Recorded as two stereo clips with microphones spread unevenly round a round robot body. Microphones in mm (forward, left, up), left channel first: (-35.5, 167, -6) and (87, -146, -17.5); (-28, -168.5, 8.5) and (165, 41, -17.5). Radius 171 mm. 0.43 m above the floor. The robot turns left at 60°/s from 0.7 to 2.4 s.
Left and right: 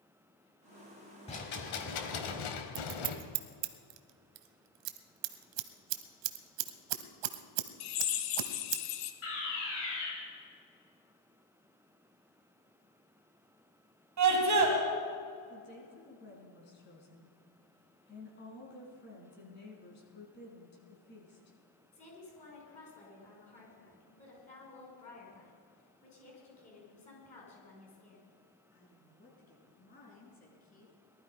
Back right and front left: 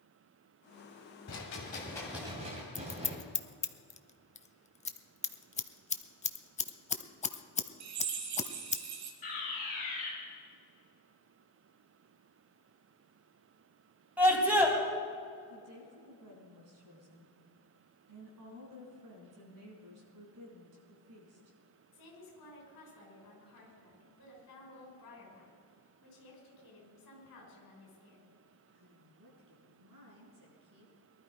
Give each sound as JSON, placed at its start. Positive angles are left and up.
{"t": 1.3, "sound": "a rattle", "azimuth_deg": -175, "distance_m": 1.6}
{"t": 2.8, "sound": "scissors", "azimuth_deg": -65, "distance_m": 0.9}
{"t": 7.8, "sound": "a drill", "azimuth_deg": 90, "distance_m": 1.1}
{"t": 9.2, "sound": "a fire alarm", "azimuth_deg": 160, "distance_m": 3.5}
{"t": 14.2, "sound": "a scream", "azimuth_deg": -35, "distance_m": 3.5}
{"t": 15.5, "sound": "a woman speaking", "azimuth_deg": 55, "distance_m": 4.5}
{"t": 21.9, "sound": "a woman speaking", "azimuth_deg": 180, "distance_m": 4.5}
{"t": 28.7, "sound": "a woman speaking", "azimuth_deg": 45, "distance_m": 6.0}